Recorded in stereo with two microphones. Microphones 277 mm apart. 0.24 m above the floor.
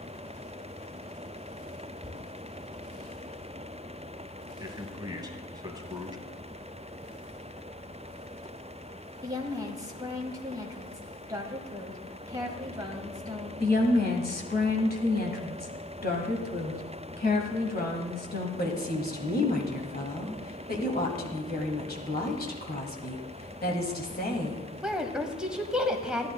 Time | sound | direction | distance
2.0 | knocking | 20° right (ahead or behind) | 0.8 m
4.6 | a man speaking | 15° right (ahead or behind) | 1.2 m
9.2 | a woman speaking | 15° right (ahead or behind) | 1.0 m
13.6 | a woman speaking | 35° left (ahead or behind) | 1.7 m
18.6 | a woman speaking | 35° left (ahead or behind) | 1.7 m
24.8 | a woman speaking | 5° right (ahead or behind) | 1.0 m